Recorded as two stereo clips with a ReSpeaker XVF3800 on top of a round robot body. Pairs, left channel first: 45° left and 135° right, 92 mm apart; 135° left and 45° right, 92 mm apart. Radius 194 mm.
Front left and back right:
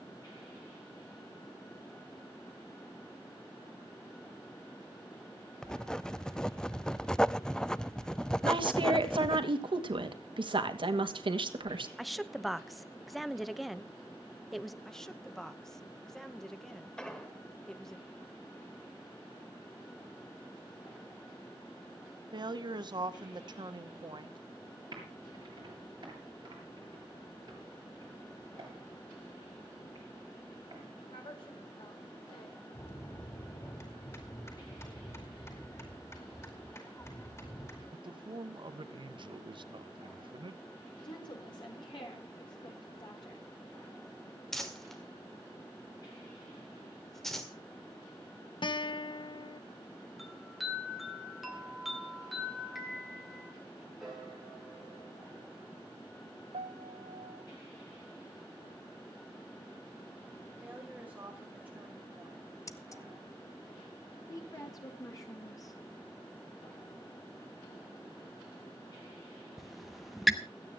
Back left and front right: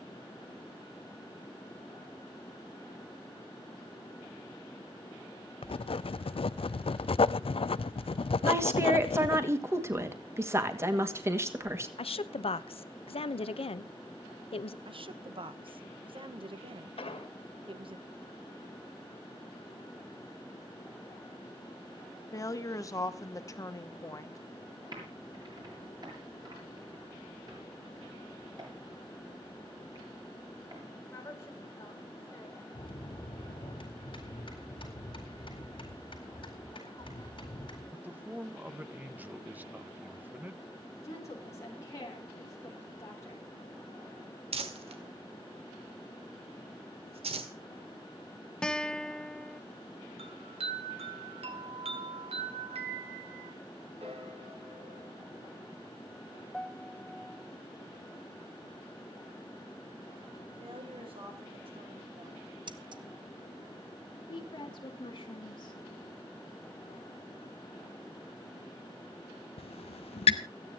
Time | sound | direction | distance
5.6 | writing | 125° left | 0.5 m
8.4 | a woman speaking | 105° right | 2 m
12.0 | a woman speaking | 135° left | 1.1 m
14.8 | a woman speaking | 40° right | 1.5 m
17.0 | an explosion | 125° left | 2.5 m
22.3 | a woman speaking | 170° right | 1.8 m
24.9 | typing on a keyboard | 90° right | 8 m
31.1 | a woman speaking | 70° left | 4.5 m
32.7 | a bell | 105° left | 4 m
37.9 | a man speaking | 115° right | 1.6 m
41.0 | a woman speaking | 80° left | 3 m
44.5 | crumpling | 40° right | 1.7 m
48.6 | a guitar | 55° left | 0.5 m
50.2 | a chime | 45° right | 2.5 m
54.0 | a piano | 45° right | 8 m
56.5 | a piano | 140° right | 0.6 m
60.6 | a woman speaking | 60° right | 8.5 m
62.7 | scissors | 10° right | 1.1 m
64.3 | a woman speaking | 95° left | 2.5 m
69.6 | a squeak | 135° left | 0.6 m